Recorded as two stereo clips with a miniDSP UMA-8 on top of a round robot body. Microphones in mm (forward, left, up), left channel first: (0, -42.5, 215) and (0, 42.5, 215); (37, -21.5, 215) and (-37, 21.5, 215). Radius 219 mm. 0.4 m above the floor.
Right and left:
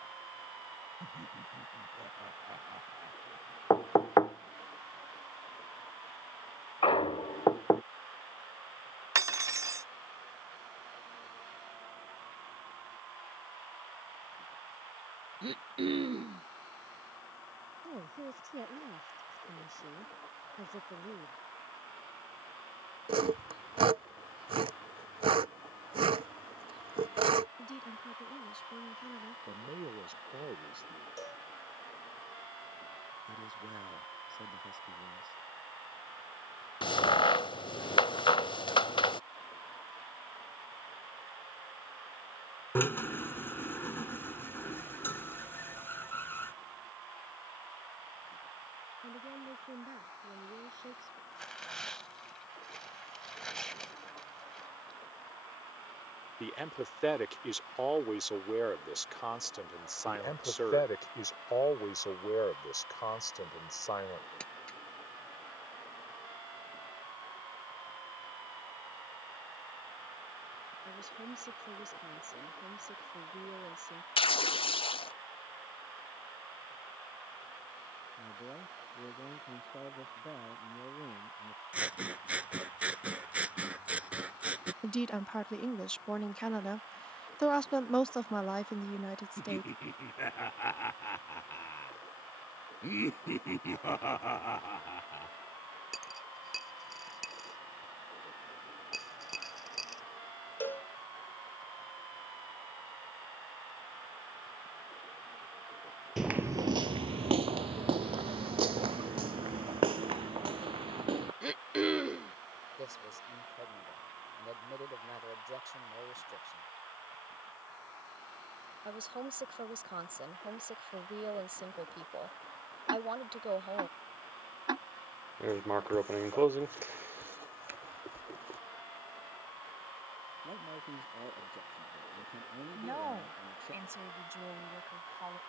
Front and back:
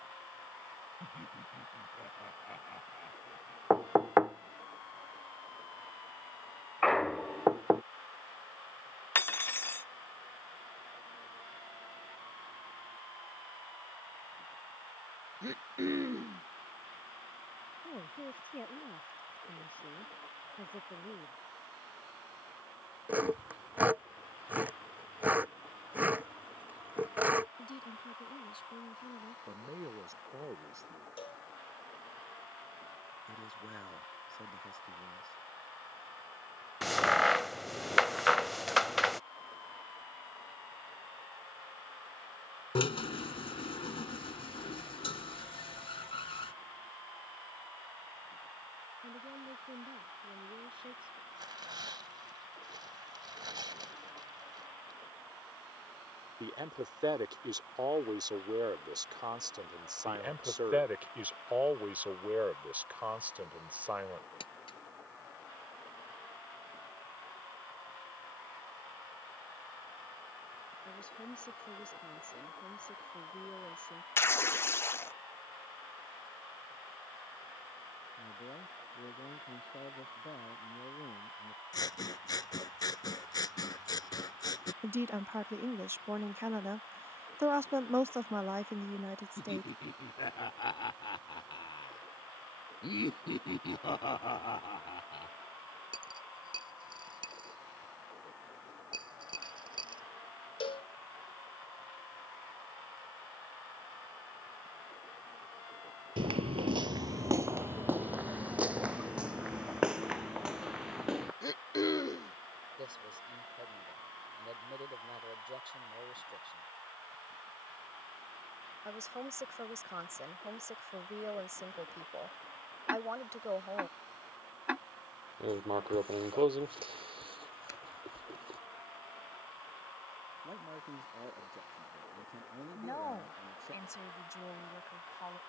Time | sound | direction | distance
1.0 | laughter | 45° left | ?
3.7 | knocking | 140° right | ?
6.8 | a clunk | 115° right | ?
9.2 | cutlery clinking | 35° left | ?
15.4 | throat clearing | 95° left | ?
17.8 | a woman speaking | 45° left | ?
23.1 | sawing | 80° left | ?
27.6 | a woman speaking | 10° right | ?
29.5 | a man speaking | 100° left | ?
31.2 | a cowbell | 40° right | ?
33.3 | a man speaking | 55° left | ?
36.8 | a crack | 120° right | ?
42.8 | a drill | 25° right | ?
49.0 | a woman speaking | 130° left | ?
51.3 | tearing paper | 175° right | ?
56.4 | a man speaking | 175° left | ?
60.1 | a man speaking | 135° right | ?
64.4 | crumpling | 10° right | ?
70.8 | a woman speaking | 50° left | ?
74.2 | tearing paper | 90° right | ?
78.2 | a man speaking | 5° right | ?
81.7 | scissors | 15° left | ?
84.8 | a woman speaking | 165° right | ?
89.4 | laughter | 35° right | ?
95.9 | a dropped coin | 175° left | ?
100.6 | a cowbell | 25° right | ?
106.2 | footsteps | 175° left | ?
111.4 | throat clearing | 15° left | ?
112.8 | a man speaking | 135° left | ?
118.8 | a woman speaking | 95° left | ?
122.9 | ticking | 80° left | ?
125.4 | writing | 155° left | ?
127.7 | a finger snap | 25° left | ?
130.4 | a man speaking | 105° left | ?
132.8 | a woman speaking | 30° left | ?